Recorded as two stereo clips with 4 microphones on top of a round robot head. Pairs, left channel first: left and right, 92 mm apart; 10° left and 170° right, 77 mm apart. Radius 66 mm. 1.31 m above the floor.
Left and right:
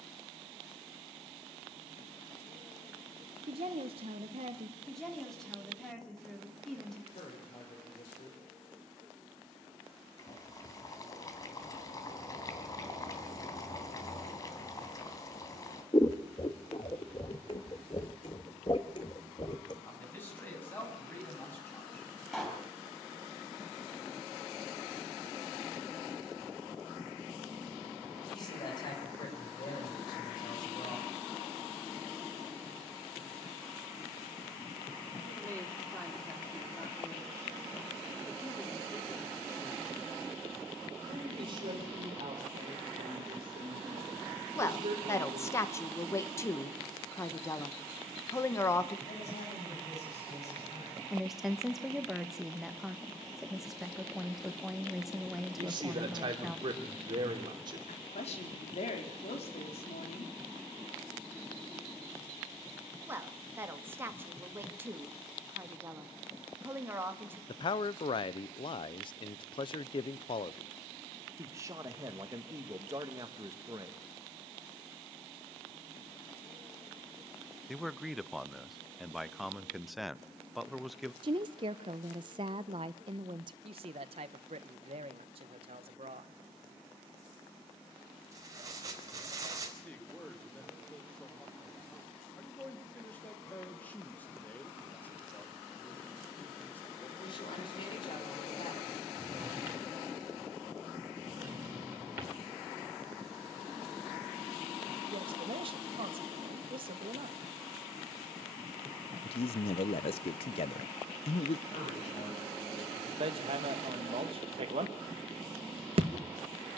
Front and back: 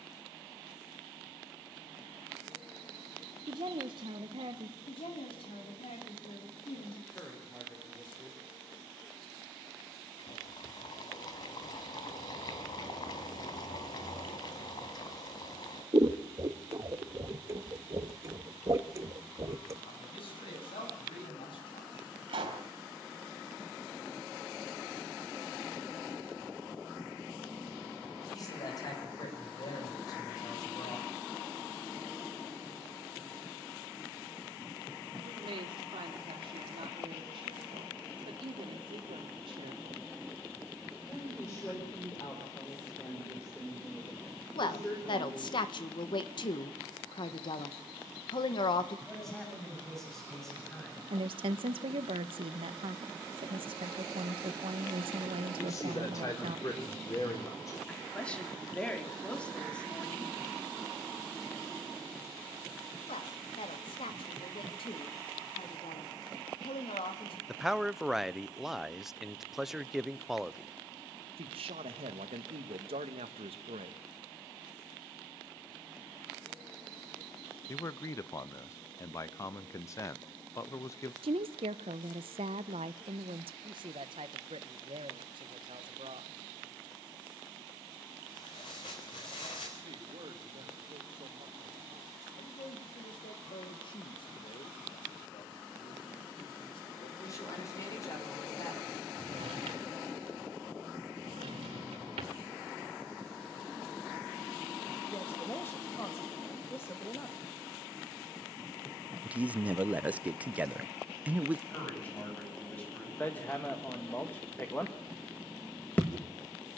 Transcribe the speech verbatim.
Pigeon News Channel Therapy. Pigeon News Channel Therapy through Stephen T. Curry, Harvard Media School. The history itself really not strong. See that type of curtain there. Well, that old statue will wait too, cried Adela, pulling her off to... What has happened with Missus Casey's time? And there's ten cents for your birdseed in that pocket, said Missus Butler, pointing to a coin racing away into a family that type of equipment very much. I questioned very closely this morning. Well, that old statue will wait too, cried Adela, pulling her off into... The power of variety lies in its pleasure-giving quality. He shot ahead like an eagle darting after his prey. They were agreed upon this, and by common consent, Butler was given... Jimmy Scarecrow led a sad life in the winter. You see that type of Britain very much in hotels abroad. His words have never hurt so much before. Are you going to finish that pair of shoes today? Asked the clerk, looking into Mister Wolf. We shall understand each other a little better. The explanation, consequently, was simple enough. He's never let us get together. And it was... Courage, Margaret, he whispered. Sledgehammer on malt. Take one.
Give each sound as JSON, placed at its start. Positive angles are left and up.
{"t": 3.5, "sound": "a woman speaking", "azimuth_deg": -130, "distance_m": 0.9}
{"t": 4.9, "sound": "a woman speaking", "azimuth_deg": 5, "distance_m": 3.5}
{"t": 7.1, "sound": "a man speaking", "azimuth_deg": 70, "distance_m": 5.5}
{"t": 10.2, "sound": "boiling", "azimuth_deg": 40, "distance_m": 2.5}
{"t": 15.9, "sound": "scissors", "azimuth_deg": 140, "distance_m": 0.9}
{"t": 19.8, "sound": "a man speaking", "azimuth_deg": 20, "distance_m": 8.5}
{"t": 22.3, "sound": "a pop", "azimuth_deg": 175, "distance_m": 4.0}
{"t": 28.3, "sound": "a man speaking", "azimuth_deg": 45, "distance_m": 7.5}
{"t": 35.1, "sound": "a woman speaking", "azimuth_deg": 165, "distance_m": 3.0}
{"t": 41.1, "sound": "a woman speaking", "azimuth_deg": -65, "distance_m": 4.5}
{"t": 44.5, "sound": "a woman speaking", "azimuth_deg": 30, "distance_m": 1.5}
{"t": 49.1, "sound": "a man speaking", "azimuth_deg": 90, "distance_m": 8.0}
{"t": 51.1, "sound": "a woman speaking", "azimuth_deg": 180, "distance_m": 1.1}
{"t": 55.6, "sound": "a man speaking", "azimuth_deg": -55, "distance_m": 3.5}
{"t": 57.9, "sound": "a woman speaking", "azimuth_deg": 85, "distance_m": 3.5}
{"t": 63.1, "sound": "a woman speaking", "azimuth_deg": -25, "distance_m": 1.9}
{"t": 67.5, "sound": "a man speaking", "azimuth_deg": 105, "distance_m": 0.6}
{"t": 71.4, "sound": "a man speaking", "azimuth_deg": -155, "distance_m": 1.2}
{"t": 77.7, "sound": "a man speaking", "azimuth_deg": 0, "distance_m": 0.5}
{"t": 81.2, "sound": "a woman speaking", "azimuth_deg": -140, "distance_m": 0.7}
{"t": 83.6, "sound": "a man speaking", "azimuth_deg": -130, "distance_m": 0.8}
{"t": 88.3, "sound": "tearing paper", "azimuth_deg": -40, "distance_m": 4.5}
{"t": 89.8, "sound": "a man speaking", "azimuth_deg": 170, "distance_m": 2.5}
{"t": 92.4, "sound": "a man speaking", "azimuth_deg": 15, "distance_m": 1.7}
{"t": 97.2, "sound": "a woman speaking", "azimuth_deg": 55, "distance_m": 6.0}
{"t": 99.2, "sound": "a drawer", "azimuth_deg": -165, "distance_m": 1.9}
{"t": 105.1, "sound": "a woman speaking", "azimuth_deg": -65, "distance_m": 1.5}
{"t": 109.2, "sound": "a man speaking", "azimuth_deg": 115, "distance_m": 0.5}
{"t": 111.7, "sound": "a man speaking", "azimuth_deg": 75, "distance_m": 10.0}
{"t": 113.2, "sound": "hammering", "azimuth_deg": -65, "distance_m": 1.3}